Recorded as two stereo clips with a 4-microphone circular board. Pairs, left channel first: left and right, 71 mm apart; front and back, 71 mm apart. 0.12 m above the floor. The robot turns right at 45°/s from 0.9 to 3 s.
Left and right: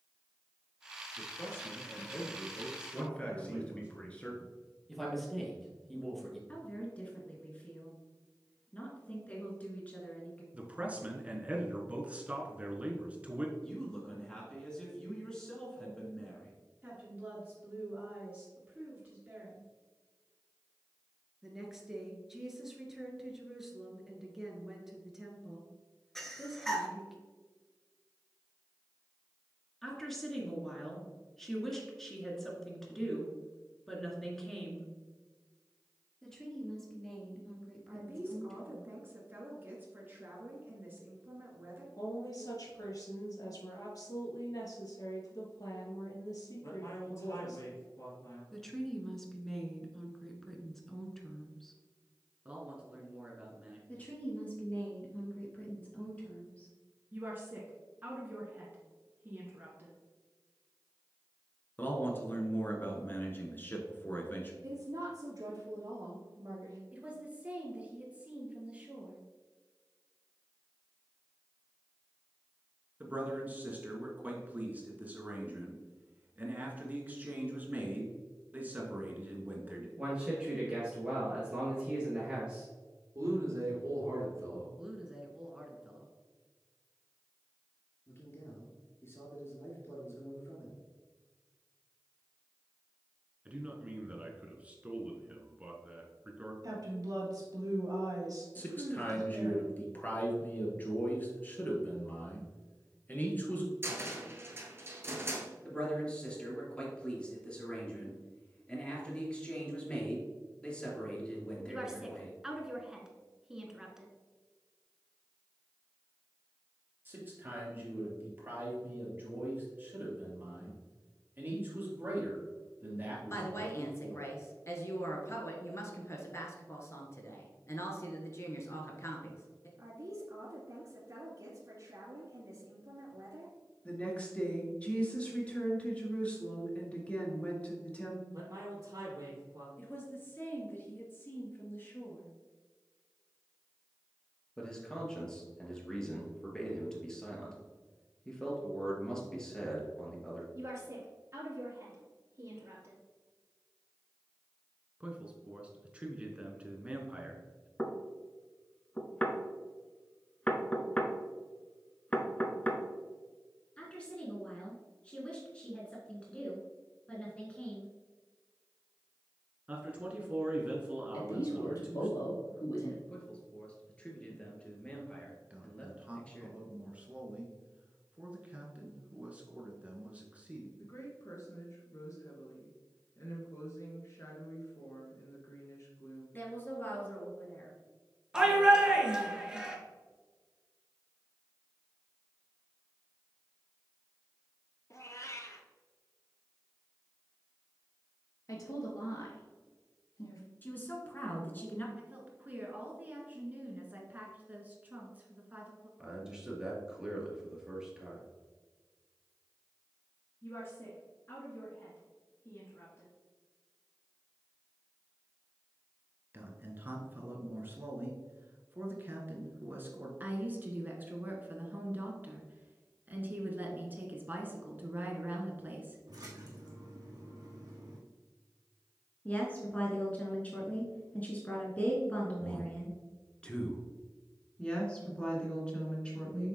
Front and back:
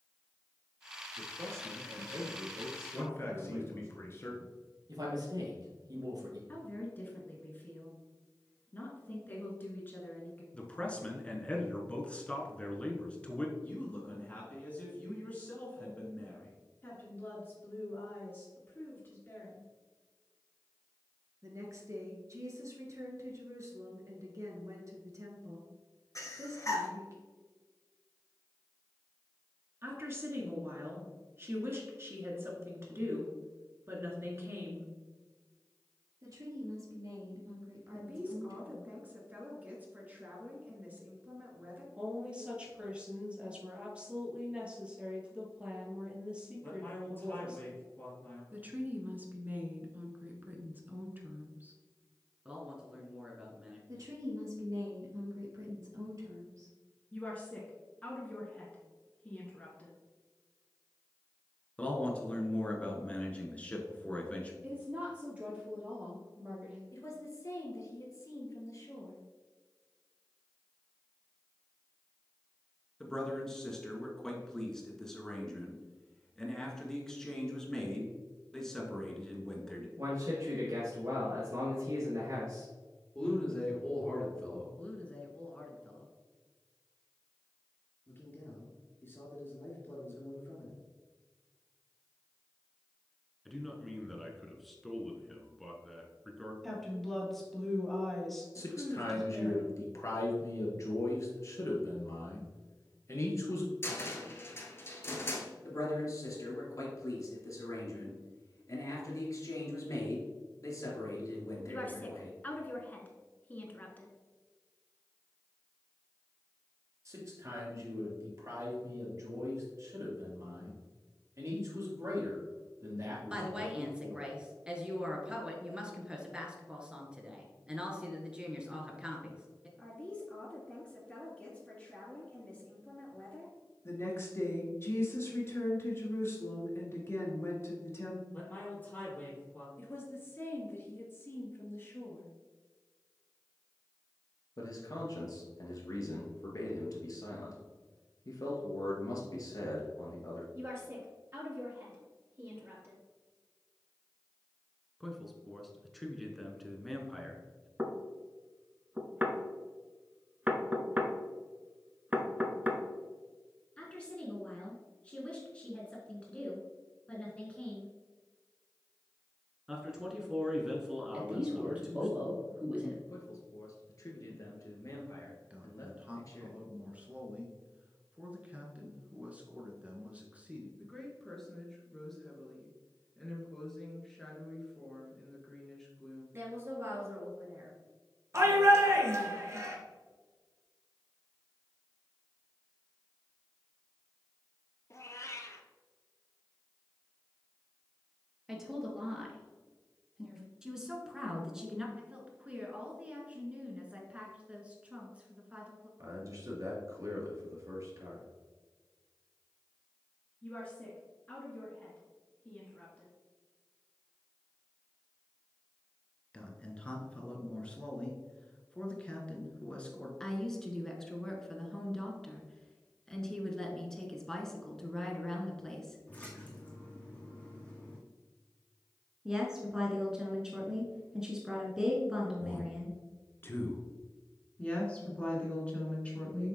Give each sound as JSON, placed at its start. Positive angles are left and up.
{"t": 1.2, "sound": "a man speaking", "azimuth_deg": 125, "distance_m": 2.5}
{"t": 2.9, "sound": "a man speaking", "azimuth_deg": 25, "distance_m": 1.3}
{"t": 4.9, "sound": "a man speaking", "azimuth_deg": 180, "distance_m": 2.0}
{"t": 6.5, "sound": "a woman speaking", "azimuth_deg": 35, "distance_m": 1.6}
{"t": 10.5, "sound": "a man speaking", "azimuth_deg": -50, "distance_m": 1.2}
{"t": 13.6, "sound": "a man speaking", "azimuth_deg": 25, "distance_m": 1.6}
{"t": 16.8, "sound": "a woman speaking", "azimuth_deg": -35, "distance_m": 2.0}
{"t": 21.4, "sound": "a woman speaking", "azimuth_deg": -170, "distance_m": 1.6}
{"t": 26.1, "sound": "breathing", "azimuth_deg": 5, "distance_m": 1.2}
{"t": 29.8, "sound": "a woman speaking", "azimuth_deg": 175, "distance_m": 1.9}
{"t": 36.2, "sound": "a woman speaking", "azimuth_deg": 170, "distance_m": 2.5}
{"t": 37.9, "sound": "a woman speaking", "azimuth_deg": -130, "distance_m": 1.9}
{"t": 42.0, "sound": "a woman speaking", "azimuth_deg": 110, "distance_m": 2.5}
{"t": 46.6, "sound": "a man speaking", "azimuth_deg": 60, "distance_m": 2.5}
{"t": 48.5, "sound": "a woman speaking", "azimuth_deg": 170, "distance_m": 1.1}
{"t": 52.5, "sound": "a man speaking", "azimuth_deg": -125, "distance_m": 1.1}
{"t": 53.9, "sound": "a woman speaking", "azimuth_deg": 155, "distance_m": 2.0}
{"t": 57.1, "sound": "a woman speaking", "azimuth_deg": -55, "distance_m": 1.4}
{"t": 61.8, "sound": "a man speaking", "azimuth_deg": 60, "distance_m": 1.3}
{"t": 64.6, "sound": "a woman speaking", "azimuth_deg": -110, "distance_m": 3.0}
{"t": 66.9, "sound": "a woman speaking", "azimuth_deg": -25, "distance_m": 2.0}
{"t": 73.0, "sound": "a man speaking", "azimuth_deg": -75, "distance_m": 1.5}
{"t": 80.0, "sound": "a man speaking", "azimuth_deg": -165, "distance_m": 2.0}
{"t": 83.2, "sound": "a man speaking", "azimuth_deg": -75, "distance_m": 2.5}
{"t": 84.8, "sound": "a man speaking", "azimuth_deg": -25, "distance_m": 1.3}
{"t": 88.1, "sound": "a man speaking", "azimuth_deg": 50, "distance_m": 2.5}
{"t": 93.5, "sound": "a man speaking", "azimuth_deg": -90, "distance_m": 1.1}
{"t": 96.6, "sound": "a woman speaking", "azimuth_deg": -85, "distance_m": 3.0}
{"t": 98.5, "sound": "a man speaking", "azimuth_deg": 30, "distance_m": 1.7}
{"t": 103.8, "sound": "a cupboard door", "azimuth_deg": -45, "distance_m": 1.3}
{"t": 105.7, "sound": "a man speaking", "azimuth_deg": 20, "distance_m": 2.5}
{"t": 111.7, "sound": "a woman speaking", "azimuth_deg": -20, "distance_m": 1.2}
{"t": 117.0, "sound": "a man speaking", "azimuth_deg": -145, "distance_m": 2.5}
{"t": 123.3, "sound": "a woman speaking", "azimuth_deg": 110, "distance_m": 1.4}
{"t": 129.8, "sound": "a woman speaking", "azimuth_deg": -70, "distance_m": 2.5}
{"t": 133.8, "sound": "a woman speaking", "azimuth_deg": 25, "distance_m": 2.0}
{"t": 138.3, "sound": "a man speaking", "azimuth_deg": -65, "distance_m": 2.5}
{"t": 139.8, "sound": "a woman speaking", "azimuth_deg": 45, "distance_m": 2.0}
{"t": 144.6, "sound": "a man speaking", "azimuth_deg": 10, "distance_m": 2.0}
{"t": 150.5, "sound": "a woman speaking", "azimuth_deg": -130, "distance_m": 3.0}
{"t": 155.0, "sound": "a man speaking", "azimuth_deg": -90, "distance_m": 1.1}
{"t": 157.8, "sound": "knocking", "azimuth_deg": 145, "distance_m": 0.8}
{"t": 163.8, "sound": "a woman speaking", "azimuth_deg": 45, "distance_m": 1.2}
{"t": 169.7, "sound": "a man speaking", "azimuth_deg": -110, "distance_m": 1.1}
{"t": 171.1, "sound": "a man speaking", "azimuth_deg": 110, "distance_m": 3.0}
{"t": 173.1, "sound": "a man speaking", "azimuth_deg": 20, "distance_m": 1.8}
{"t": 175.5, "sound": "a man speaking", "azimuth_deg": -135, "distance_m": 1.4}
{"t": 180.8, "sound": "a woman speaking", "azimuth_deg": 85, "distance_m": 1.7}
{"t": 186.3, "sound": "a woman speaking", "azimuth_deg": 140, "distance_m": 2.0}
{"t": 188.3, "sound": "a shout", "azimuth_deg": -165, "distance_m": 1.7}
{"t": 194.9, "sound": "a cat meowing", "azimuth_deg": 45, "distance_m": 0.8}
{"t": 198.5, "sound": "a woman speaking", "azimuth_deg": 100, "distance_m": 2.0}
{"t": 200.6, "sound": "a woman speaking", "azimuth_deg": 110, "distance_m": 1.5}
{"t": 202.0, "sound": "a woman speaking", "azimuth_deg": -125, "distance_m": 1.5}
{"t": 206.0, "sound": "a man speaking", "azimuth_deg": -165, "distance_m": 2.0}
{"t": 210.4, "sound": "a woman speaking", "azimuth_deg": 60, "distance_m": 1.9}
{"t": 216.3, "sound": "a man speaking", "azimuth_deg": -65, "distance_m": 1.3}
{"t": 220.2, "sound": "a woman speaking", "azimuth_deg": -75, "distance_m": 1.2}
{"t": 226.1, "sound": "a splash", "azimuth_deg": -65, "distance_m": 1.9}
{"t": 229.2, "sound": "a woman speaking", "azimuth_deg": 115, "distance_m": 1.1}
{"t": 232.4, "sound": "a man speaking", "azimuth_deg": 25, "distance_m": 1.2}
{"t": 234.6, "sound": "a woman speaking", "azimuth_deg": 40, "distance_m": 1.7}